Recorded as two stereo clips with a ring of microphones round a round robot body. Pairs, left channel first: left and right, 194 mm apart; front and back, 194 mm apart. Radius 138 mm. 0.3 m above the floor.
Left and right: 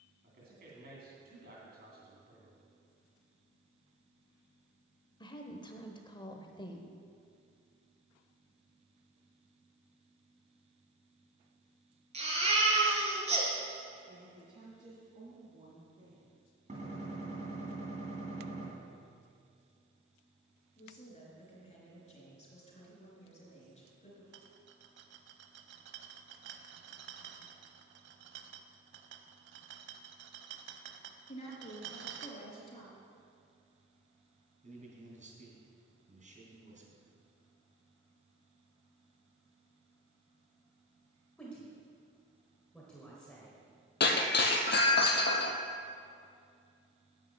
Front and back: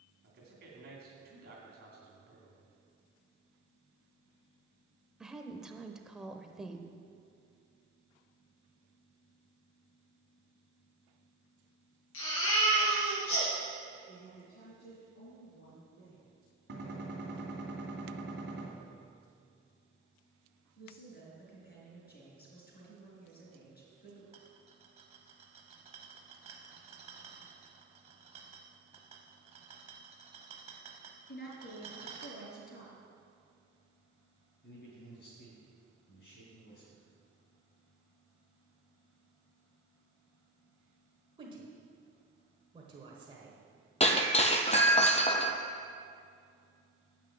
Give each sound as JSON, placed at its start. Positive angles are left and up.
{"t": 0.2, "sound": "a man speaking", "azimuth_deg": -135, "distance_m": 2.5}
{"t": 5.2, "sound": "a woman speaking", "azimuth_deg": 100, "distance_m": 0.9}
{"t": 12.1, "sound": "a baby crying", "azimuth_deg": -35, "distance_m": 3.0}
{"t": 14.1, "sound": "a woman speaking", "azimuth_deg": -40, "distance_m": 3.0}
{"t": 16.7, "sound": "a gunshot", "azimuth_deg": -150, "distance_m": 2.0}
{"t": 20.8, "sound": "a woman speaking", "azimuth_deg": 35, "distance_m": 4.5}
{"t": 24.3, "sound": "a rattle", "azimuth_deg": -115, "distance_m": 0.6}
{"t": 31.3, "sound": "a woman speaking", "azimuth_deg": 30, "distance_m": 4.0}
{"t": 34.6, "sound": "a man speaking", "azimuth_deg": -45, "distance_m": 3.0}
{"t": 41.4, "sound": "a woman speaking", "azimuth_deg": 170, "distance_m": 1.6}
{"t": 44.0, "sound": "breaking glass", "azimuth_deg": 55, "distance_m": 1.2}